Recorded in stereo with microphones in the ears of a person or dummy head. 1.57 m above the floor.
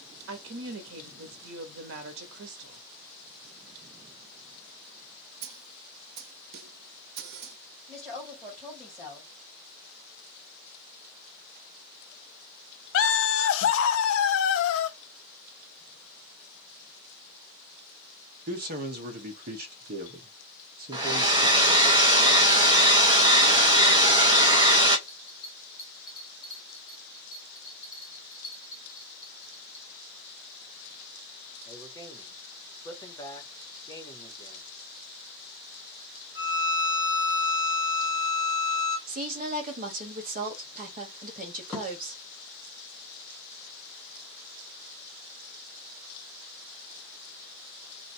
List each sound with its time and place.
0.3 s a woman speaking: 75° right (ahead or behind), 0.8 m
5.4 s a snare drum: 60° right (ahead or behind), 0.5 m
7.9 s a woman speaking: 10° right (ahead or behind), 2 m
12.9 s laughter: 75° left (ahead or behind), 0.7 m
18.5 s a man speaking: 45° right (ahead or behind), 1.0 m
20.9 s a hair dryer: 20° right (ahead or behind), 0.5 m
25.1 s a bell: centre (ahead or behind), 2.0 m
31.6 s a man speaking: 20° left (ahead or behind), 1.3 m
36.4 s a violin: 15° right (ahead or behind), 1.8 m
39.1 s a woman speaking: 45° right (ahead or behind), 0.9 m
41.7 s a thud: 5° left (ahead or behind), 1.0 m